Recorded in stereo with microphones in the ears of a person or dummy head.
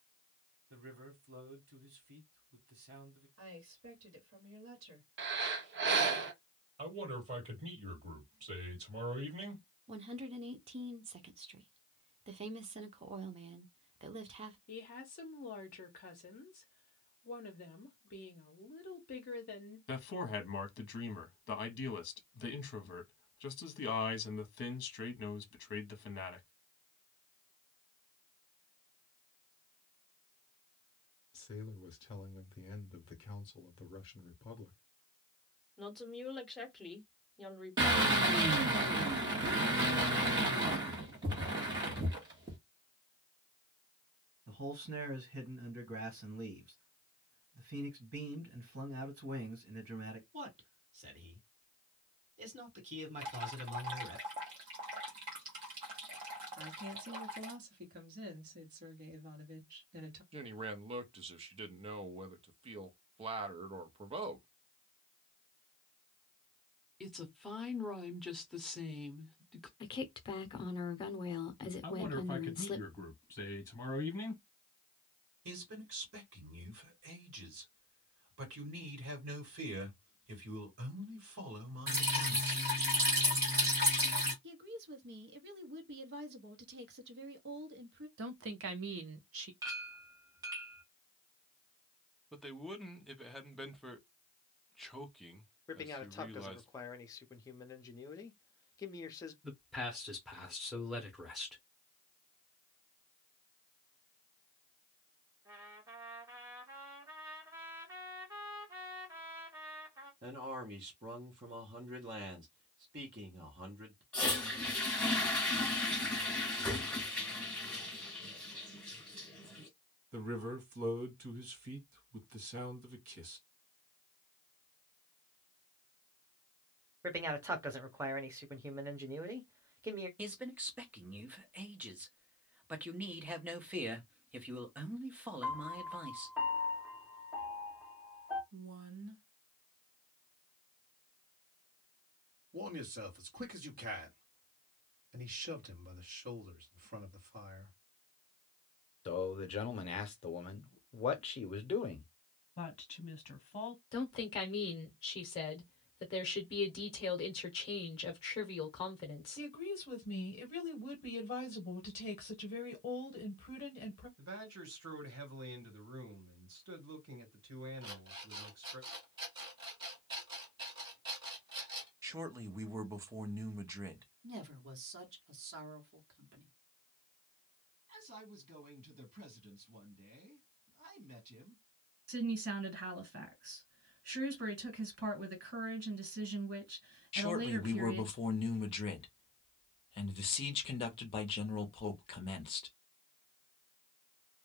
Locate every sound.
0.7 s a man speaking: 55° right (ahead or behind), 1.2 m
3.4 s a woman speaking: 70° right (ahead or behind), 1.2 m
5.2 s breathing: 60° right (ahead or behind), 0.7 m
6.8 s a man speaking: 45° right (ahead or behind), 1.4 m
9.9 s a woman speaking: 35° right (ahead or behind), 0.5 m
14.7 s a woman speaking: 25° left (ahead or behind), 0.6 m
19.9 s a man speaking: 55° left (ahead or behind), 0.7 m
31.3 s a man speaking: 20° left (ahead or behind), 0.6 m
35.8 s a woman speaking: 5° left (ahead or behind), 0.9 m
37.8 s a drill: 30° right (ahead or behind), 1.1 m
44.5 s a man speaking: 70° right (ahead or behind), 1.4 m
50.3 s a man speaking: 40° right (ahead or behind), 1.4 m
53.2 s dripping: 30° right (ahead or behind), 0.5 m
56.6 s a woman speaking: 55° right (ahead or behind), 1.1 m
60.3 s a man speaking: 35° right (ahead or behind), 0.6 m
67.0 s a woman speaking: centre (ahead or behind), 0.5 m
69.8 s a woman speaking: 25° left (ahead or behind), 0.5 m
71.8 s a man speaking: 20° left (ahead or behind), 0.9 m
75.5 s a man speaking: 70° right (ahead or behind), 1.2 m
81.9 s dripping: 25° right (ahead or behind), 1.7 m
84.4 s a woman speaking: 60° right (ahead or behind), 0.9 m
88.2 s a woman speaking: 65° right (ahead or behind), 0.7 m
89.6 s a clink: 25° right (ahead or behind), 0.9 m
92.3 s a man speaking: 5° right (ahead or behind), 0.5 m
95.7 s a man speaking: 20° left (ahead or behind), 0.6 m
99.4 s a man speaking: 5° right (ahead or behind), 0.6 m
105.5 s a trumpet: 25° right (ahead or behind), 1.1 m
110.2 s a man speaking: 30° right (ahead or behind), 0.6 m
114.1 s a toilet flushing: centre (ahead or behind), 1.6 m
120.1 s a man speaking: 65° right (ahead or behind), 1.4 m
127.0 s a man speaking: 15° right (ahead or behind), 0.5 m
130.2 s a man speaking: 15° right (ahead or behind), 0.7 m
135.4 s a piano: 5° right (ahead or behind), 0.8 m
138.5 s a woman speaking: 70° right (ahead or behind), 0.7 m
142.5 s a man speaking: 50° right (ahead or behind), 1.1 m
149.1 s a man speaking: 35° left (ahead or behind), 0.6 m
152.6 s a woman speaking: 35° left (ahead or behind), 0.8 m
153.9 s a woman speaking: 20° left (ahead or behind), 0.7 m
159.4 s a woman speaking: 30° left (ahead or behind), 0.9 m
164.2 s a man speaking: 80° right, 1.3 m
167.8 s an alarm clock: 30° right (ahead or behind), 1.5 m
172.0 s a man speaking: 20° right (ahead or behind), 0.6 m
174.2 s a woman speaking: 65° right (ahead or behind), 1.1 m
177.9 s a man speaking: 50° right (ahead or behind), 1.6 m
182.1 s a woman speaking: 60° right (ahead or behind), 1.5 m
187.1 s a man speaking: 25° left (ahead or behind), 0.7 m